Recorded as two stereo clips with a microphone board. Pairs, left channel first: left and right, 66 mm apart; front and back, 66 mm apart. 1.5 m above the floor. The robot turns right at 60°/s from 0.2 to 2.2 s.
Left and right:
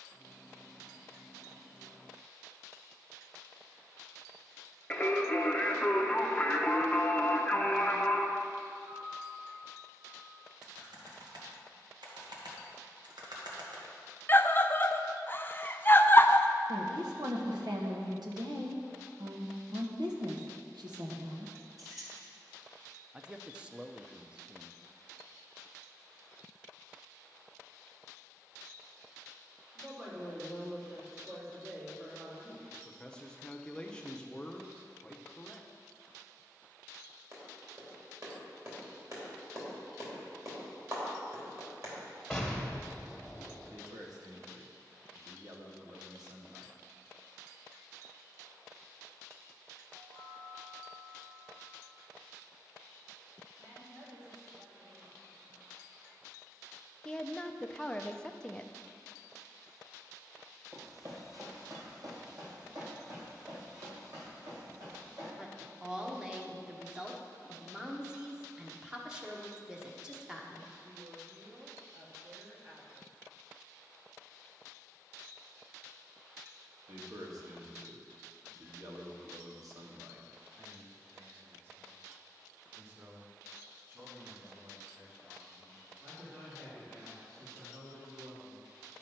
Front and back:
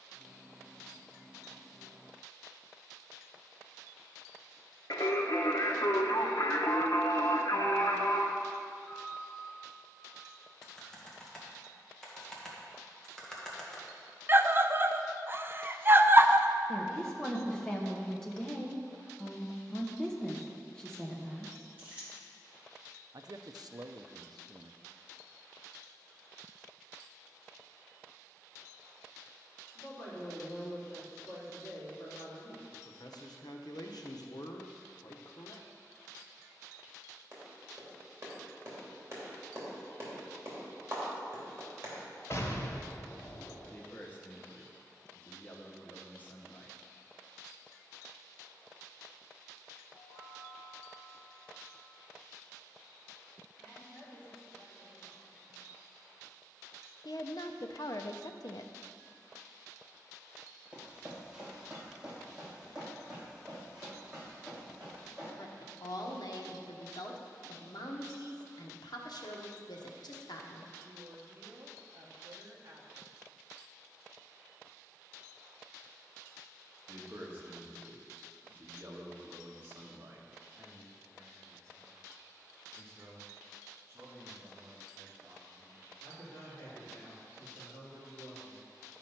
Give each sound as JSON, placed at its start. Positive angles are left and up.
{"t": 4.9, "sound": "singing", "azimuth_deg": 15, "distance_m": 0.9}
{"t": 8.9, "sound": "a piano", "azimuth_deg": -90, "distance_m": 3.0}
{"t": 10.6, "sound": "typing on a keyboard", "azimuth_deg": -80, "distance_m": 1.7}
{"t": 14.3, "sound": "a scream", "azimuth_deg": 140, "distance_m": 0.6}
{"t": 16.7, "sound": "a woman speaking", "azimuth_deg": -80, "distance_m": 1.4}
{"t": 21.8, "sound": "keys jangling", "azimuth_deg": -115, "distance_m": 1.9}
{"t": 23.1, "sound": "a man speaking", "azimuth_deg": -165, "distance_m": 0.6}
{"t": 29.8, "sound": "a woman speaking", "azimuth_deg": -45, "distance_m": 3.5}
{"t": 32.7, "sound": "a man speaking", "azimuth_deg": 10, "distance_m": 1.0}
{"t": 37.3, "sound": "a clap", "azimuth_deg": -130, "distance_m": 3.0}
{"t": 42.3, "sound": "an explosion", "azimuth_deg": 5, "distance_m": 1.6}
{"t": 43.7, "sound": "a man speaking", "azimuth_deg": -65, "distance_m": 1.6}
{"t": 49.9, "sound": "a chime", "azimuth_deg": -40, "distance_m": 1.6}
{"t": 53.6, "sound": "a woman speaking", "azimuth_deg": -65, "distance_m": 3.0}
{"t": 57.0, "sound": "a woman speaking", "azimuth_deg": 10, "distance_m": 0.6}
{"t": 60.7, "sound": "running footsteps", "azimuth_deg": -115, "distance_m": 2.0}
{"t": 65.4, "sound": "a woman speaking", "azimuth_deg": -10, "distance_m": 1.3}
{"t": 70.8, "sound": "a woman speaking", "azimuth_deg": -130, "distance_m": 1.2}
{"t": 76.9, "sound": "a man speaking", "azimuth_deg": -125, "distance_m": 1.6}
{"t": 80.6, "sound": "a man speaking", "azimuth_deg": -140, "distance_m": 2.5}
{"t": 86.0, "sound": "a man speaking", "azimuth_deg": -65, "distance_m": 3.5}